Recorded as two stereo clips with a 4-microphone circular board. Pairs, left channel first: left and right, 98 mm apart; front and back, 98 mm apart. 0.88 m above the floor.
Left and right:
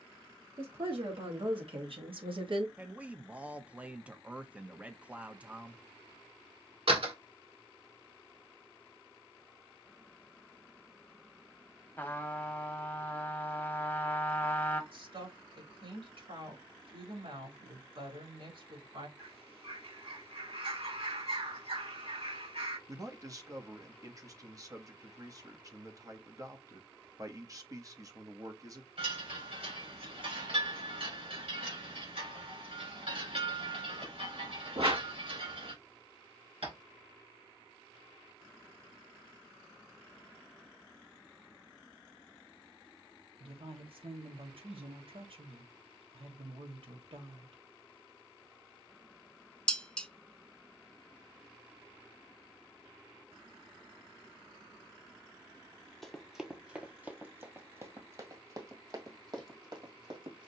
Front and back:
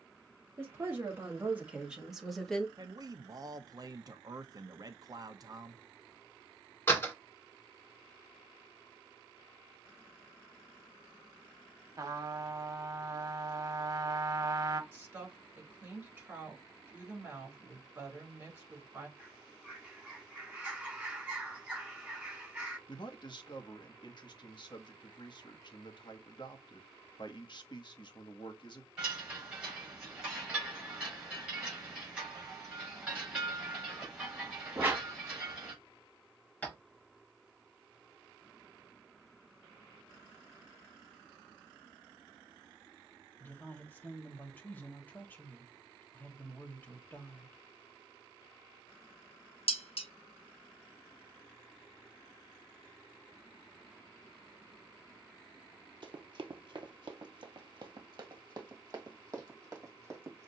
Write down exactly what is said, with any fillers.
His pleasure upon those occasions was evinced. Had we vol-planed to Earth in the Red Cloud, Tom? Stuff a cleaned trout through the mouth with butter mixed with butter. We might discover an interesting subject of research in the type adopted by each species when the work is a... I did not extend them by treason or treachery. I held them worthy to have died.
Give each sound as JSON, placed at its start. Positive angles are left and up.
{"t": 0.6, "sound": "a woman speaking", "azimuth_deg": -115, "distance_m": 1.8}
{"t": 2.8, "sound": "a man speaking", "azimuth_deg": -160, "distance_m": 0.7}
{"t": 6.9, "sound": "a door slam", "azimuth_deg": -65, "distance_m": 1.7}
{"t": 12.0, "sound": "a trumpet", "azimuth_deg": 150, "distance_m": 0.9}
{"t": 14.9, "sound": "a woman speaking", "azimuth_deg": -110, "distance_m": 4.0}
{"t": 19.2, "sound": "a bird", "azimuth_deg": -105, "distance_m": 4.0}
{"t": 22.9, "sound": "a man speaking", "azimuth_deg": -35, "distance_m": 1.0}
{"t": 29.0, "sound": "a chime", "azimuth_deg": -100, "distance_m": 4.0}
{"t": 34.8, "sound": "a whoosh", "azimuth_deg": -115, "distance_m": 1.9}
{"t": 36.6, "sound": "tapping", "azimuth_deg": -80, "distance_m": 2.5}
{"t": 43.4, "sound": "a woman speaking", "azimuth_deg": -70, "distance_m": 1.5}
{"t": 49.7, "sound": "dishes clattering", "azimuth_deg": 10, "distance_m": 0.7}
{"t": 56.0, "sound": "running footsteps", "azimuth_deg": 175, "distance_m": 1.4}